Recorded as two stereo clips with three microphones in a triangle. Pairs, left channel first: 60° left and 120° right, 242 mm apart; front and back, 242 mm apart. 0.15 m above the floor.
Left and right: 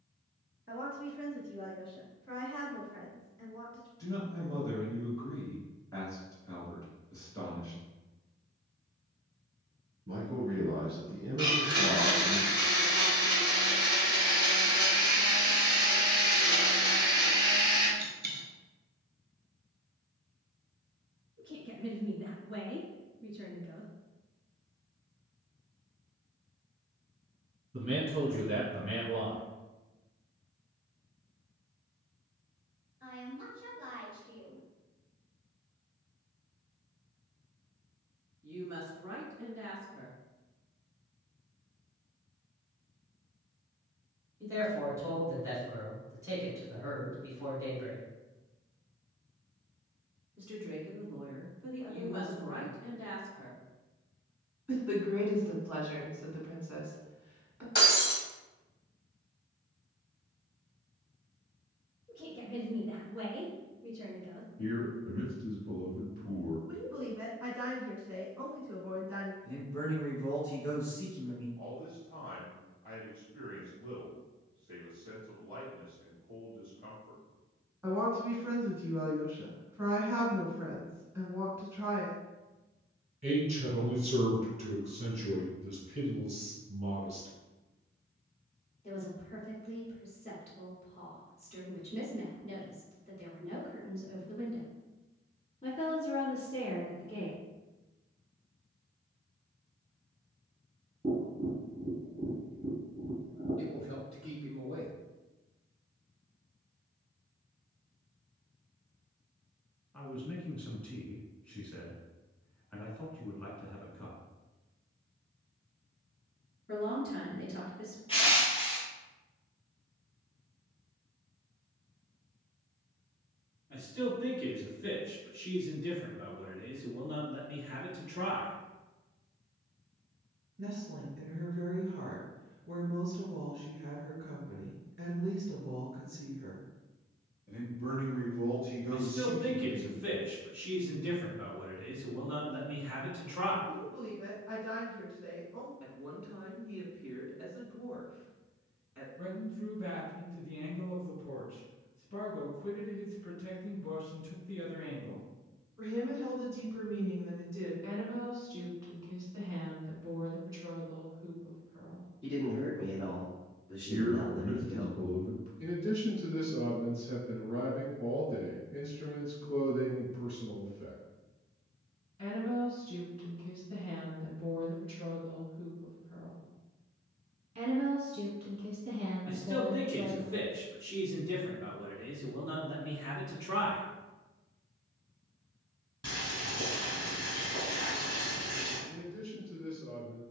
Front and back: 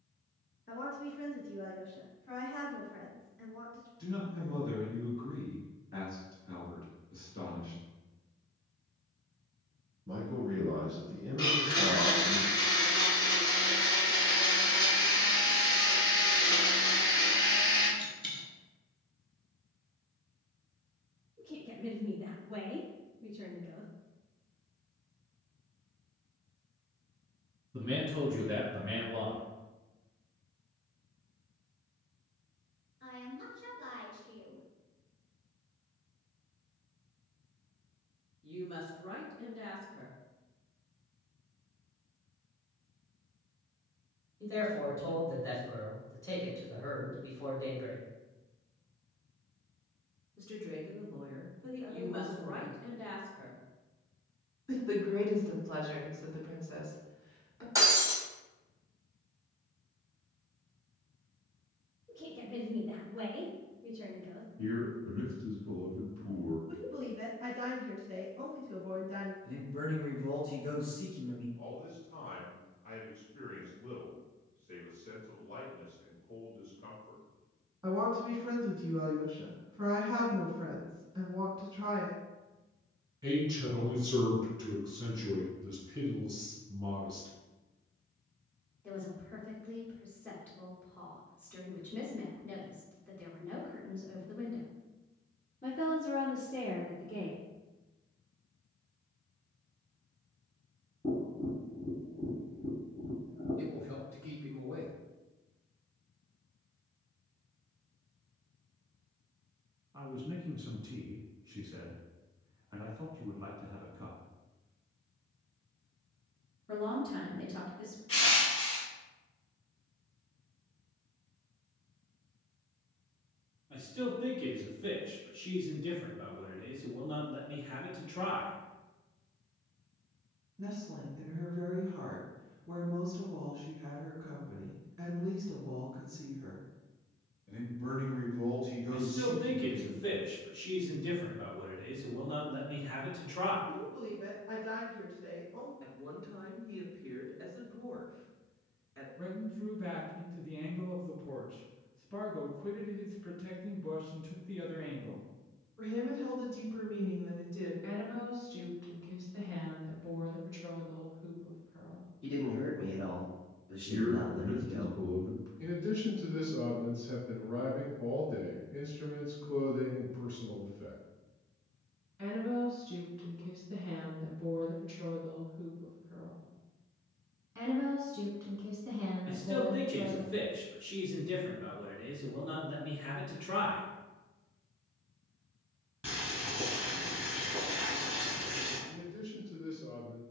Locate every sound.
0.7 s a woman speaking: 30° left, 1.9 m; by 3.9 s 125° right, 1.4 m
4.0 s a man speaking: 10° right, 1.7 m
10.1 s a man speaking: 135° right, 1.8 m
11.4 s a blender: 60° right, 0.9 m
18.0 s a dropped coin: 155° right, 0.6 m
21.4 s a woman speaking: 150° right, 1.5 m
27.7 s a man speaking: 130° right, 1.5 m
33.0 s a woman speaking: 25° left, 2.0 m
38.4 s a woman speaking: 45° right, 1.6 m
44.4 s a man speaking: 60° right, 1.2 m
50.4 s a woman speaking: 55° right, 1.1 m
51.9 s a woman speaking: 65° right, 1.2 m
54.7 s a woman speaking: 45° right, 1.1 m
57.8 s breaking glass: 105° left, 1.2 m
62.1 s a woman speaking: 55° left, 1.8 m
64.6 s a man speaking: 50° left, 1.9 m
66.7 s a woman speaking: 165° left, 1.1 m
69.4 s a man speaking: 10° right, 1.4 m
71.6 s a man speaking: 30° left, 1.8 m
77.8 s a woman speaking: straight behind, 1.1 m
83.2 s a man speaking: 130° right, 1.2 m
88.8 s a woman speaking: 75° left, 1.3 m
95.6 s a woman speaking: 5° left, 1.8 m
101.0 s tapping: 55° right, 1.1 m
103.6 s a man speaking: 65° left, 1.1 m
109.9 s a man speaking: 140° left, 1.1 m
116.7 s a woman speaking: 55° left, 1.8 m
118.1 s crushing: 10° right, 0.8 m
123.7 s a man speaking: 60° left, 1.6 m
130.6 s a woman speaking: 125° right, 1.1 m
137.5 s a man speaking: 20° left, 1.7 m
138.9 s a man speaking: 45° right, 1.4 m
143.7 s a woman speaking: 35° right, 1.4 m
145.8 s a woman speaking: 45° right, 1.1 m
149.2 s a man speaking: 85° left, 1.8 m
155.8 s a woman speaking: 60° right, 1.5 m
157.8 s a woman speaking: 60° right, 1.4 m
162.2 s a man speaking: 25° left, 1.3 m
163.9 s a man speaking: 65° left, 1.5 m
165.6 s a man speaking: 70° left, 1.2 m
172.2 s a woman speaking: 95° left, 1.9 m
177.6 s a woman speaking: 120° right, 1.6 m
179.2 s a man speaking: 15° left, 1.7 m
186.0 s boiling: 105° left, 1.7 m
188.9 s a man speaking: 20° right, 1.1 m